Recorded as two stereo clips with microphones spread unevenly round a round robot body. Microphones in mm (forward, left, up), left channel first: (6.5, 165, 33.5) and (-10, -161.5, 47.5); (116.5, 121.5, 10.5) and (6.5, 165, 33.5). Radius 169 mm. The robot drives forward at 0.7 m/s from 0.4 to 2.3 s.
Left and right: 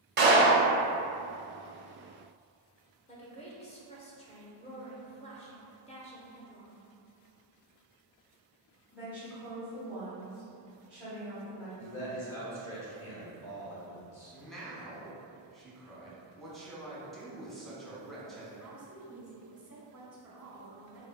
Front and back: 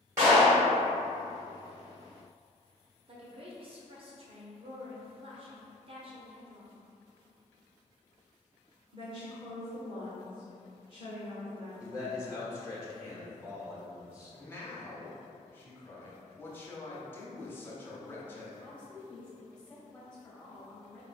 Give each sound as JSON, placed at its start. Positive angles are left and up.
{"t": 0.2, "sound": "a clap", "azimuth_deg": -130, "distance_m": 1.1}
{"t": 3.1, "sound": "a woman speaking", "azimuth_deg": 145, "distance_m": 0.9}
{"t": 8.9, "sound": "a woman speaking", "azimuth_deg": 180, "distance_m": 1.1}
{"t": 11.8, "sound": "a man speaking", "azimuth_deg": 70, "distance_m": 1.2}
{"t": 14.3, "sound": "a man speaking", "azimuth_deg": 0, "distance_m": 0.9}
{"t": 18.6, "sound": "a woman speaking", "azimuth_deg": -5, "distance_m": 0.9}